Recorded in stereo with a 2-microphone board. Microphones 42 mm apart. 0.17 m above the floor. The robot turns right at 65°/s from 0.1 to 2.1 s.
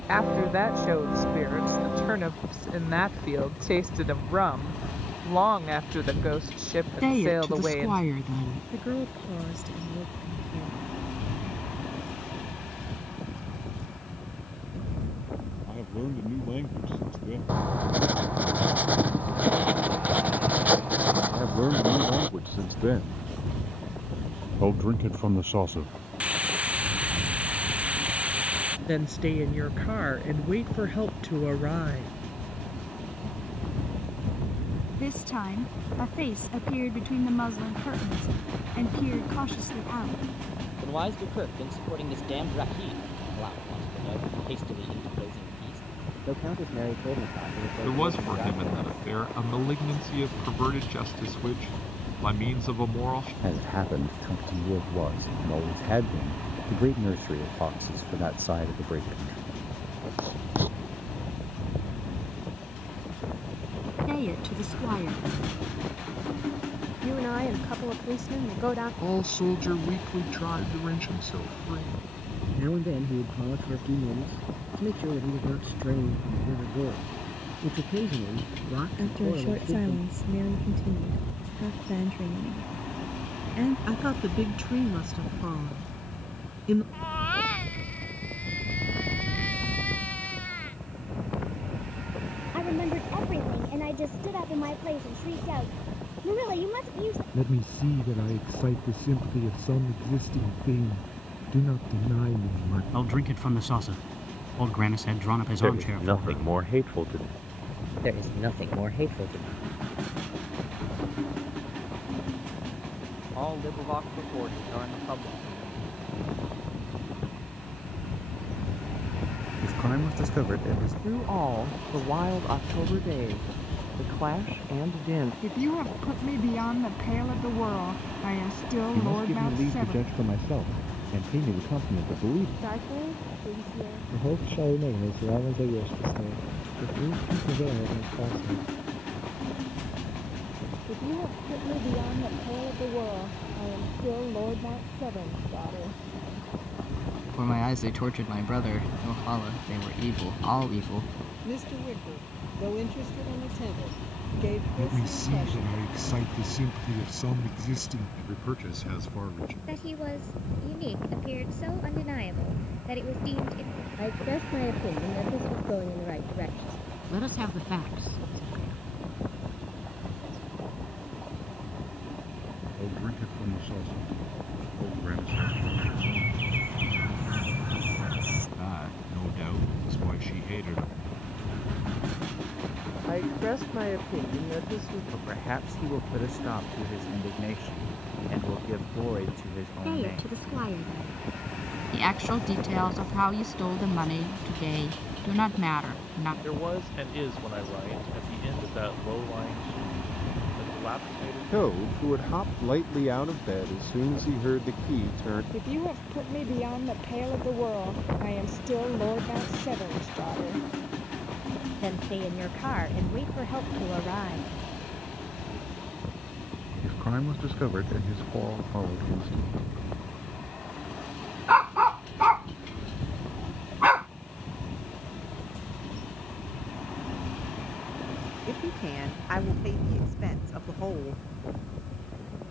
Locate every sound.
0.1 s a woman speaking: 160° right; by 8.0 s 30° right
7.0 s a woman speaking: 5° left (ahead or behind)
8.7 s a woman speaking: 15° right (ahead or behind)
15.7 s a man speaking: 25° left (ahead or behind)
17.5 s writing: 45° right (ahead or behind)
21.3 s a man speaking: 45° right (ahead or behind)
24.6 s a man speaking: 75° right (ahead or behind)
26.2 s frying: 30° right (ahead or behind)
28.9 s a woman speaking: 10° right (ahead or behind)
35.0 s a woman speaking: 35° left (ahead or behind)
40.8 s a man speaking: 5° right (ahead or behind)
46.2 s a man speaking: 55° right (ahead or behind)
47.8 s a man speaking: 30° left (ahead or behind)
53.4 s a man speaking: 50° right (ahead or behind)
60.2 s writing: 55° right (ahead or behind)
64.1 s a woman speaking: 25° right (ahead or behind)
67.0 s a woman speaking: 10° right (ahead or behind)
69.0 s a man speaking: 30° left (ahead or behind)
72.6 s a man speaking: 45° right (ahead or behind)
79.0 s a woman speaking: 15° right (ahead or behind)
83.9 s a woman speaking: 25° right (ahead or behind)
86.9 s a baby crying: 35° left (ahead or behind)
92.5 s a woman speaking: 60° right (ahead or behind)
97.3 s a man speaking: 40° left (ahead or behind)
102.9 s a man speaking: 5° right (ahead or behind)
105.6 s a man speaking: 40° right (ahead or behind)
108.0 s a man speaking: 65° right (ahead or behind)
113.3 s a man speaking: 20° right (ahead or behind)
119.6 s a man speaking: 15° right (ahead or behind)
121.0 s a woman speaking: 70° right (ahead or behind)
125.4 s a woman speaking: 30° left (ahead or behind)
128.9 s a man speaking: 35° right (ahead or behind)
132.6 s a woman speaking: 80° right
134.1 s a man speaking: 40° left (ahead or behind)
140.9 s a woman speaking: 75° right (ahead or behind)
147.3 s a man speaking: 15° left (ahead or behind)
151.4 s a woman speaking: 5° right (ahead or behind)
154.8 s a man speaking: 5° right (ahead or behind)
158.2 s a man speaking: 5° left (ahead or behind)
159.7 s a woman speaking: 25° left (ahead or behind)
164.0 s a woman speaking: 45° left (ahead or behind)
167.1 s a man speaking: 40° right (ahead or behind)
172.8 s a man speaking: 30° right (ahead or behind)
175.3 s a bird: 60° right (ahead or behind)
178.6 s a man speaking: 15° left (ahead or behind)
183.1 s a woman speaking: 25° right (ahead or behind)
185.1 s a man speaking: 5° left (ahead or behind)
189.8 s a woman speaking: 40° right (ahead or behind)
191.9 s a woman speaking: 5° left (ahead or behind)
196.4 s a man speaking: centre (ahead or behind)
201.5 s a man speaking: 35° left (ahead or behind)
205.5 s a woman speaking: 10° left (ahead or behind)
211.8 s a woman speaking: 25° left (ahead or behind)
216.8 s a man speaking: 30° right (ahead or behind)
221.5 s a dog barking: 45° right (ahead or behind)
228.5 s a woman speaking: centre (ahead or behind)